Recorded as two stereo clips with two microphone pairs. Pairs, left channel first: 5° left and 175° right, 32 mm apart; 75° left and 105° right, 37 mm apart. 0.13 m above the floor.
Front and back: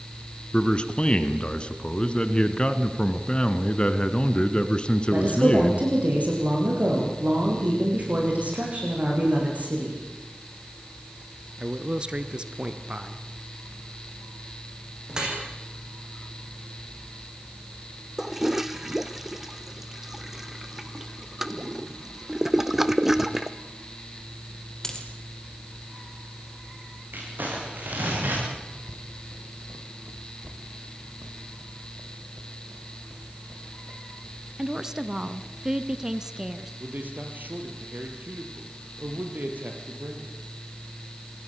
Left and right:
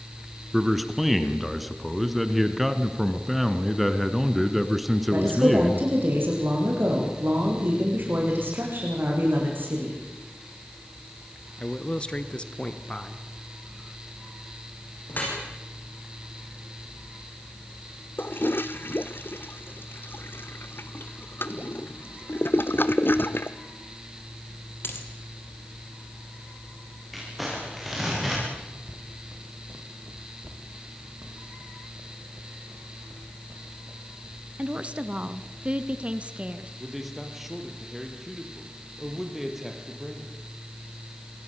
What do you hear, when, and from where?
0.5 s a man speaking: 15° right, 1.3 m
5.1 s a woman speaking: 130° right, 7.5 m
11.6 s a man speaking: 130° left, 1.6 m
15.1 s dripping: 115° left, 7.5 m
18.2 s a toilet flushing: 105° left, 0.9 m
24.8 s a dropped coin: 75° left, 2.5 m
27.1 s crumpling: 170° left, 9.5 m
28.5 s footsteps: 160° left, 4 m; by 34.4 s 125° right, 6.5 m
34.6 s a woman speaking: 120° right, 1.2 m
36.8 s a man speaking: 170° left, 3.5 m